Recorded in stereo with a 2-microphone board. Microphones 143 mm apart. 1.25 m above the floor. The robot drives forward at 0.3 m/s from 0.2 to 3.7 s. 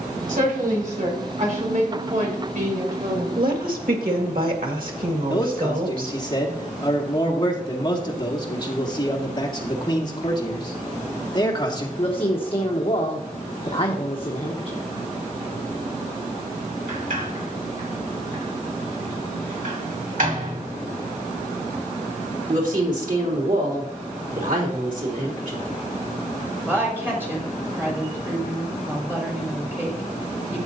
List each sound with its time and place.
0.3 s a woman speaking: 65° right (ahead or behind), 4.5 m; by 3.3 s 60° right (ahead or behind), 5 m
3.4 s a woman speaking: 80° right, 2 m
5.3 s a man speaking: 30° left (ahead or behind), 2.0 m
12.0 s a woman speaking: 40° left (ahead or behind), 1.1 m
16.9 s a sliding door: 70° right (ahead or behind), 1.8 m
22.5 s a woman speaking: 70° right (ahead or behind), 3 m
26.7 s a woman speaking: 15° right (ahead or behind), 5 m